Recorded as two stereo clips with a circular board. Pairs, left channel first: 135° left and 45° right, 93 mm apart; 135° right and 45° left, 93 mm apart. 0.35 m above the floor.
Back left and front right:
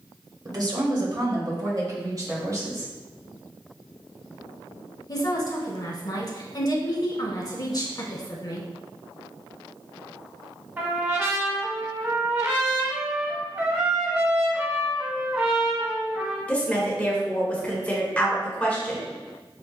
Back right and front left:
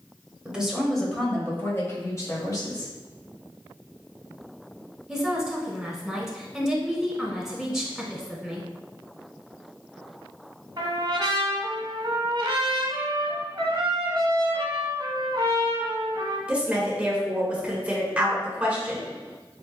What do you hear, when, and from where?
0.5 s a woman speaking: 30° right, 1.2 m; by 2.9 s 95° right, 1.8 m
5.1 s a woman speaking: 130° left, 1.1 m
10.8 s a trumpet: 15° left, 1.0 m
16.5 s a woman speaking: 90° left, 1.2 m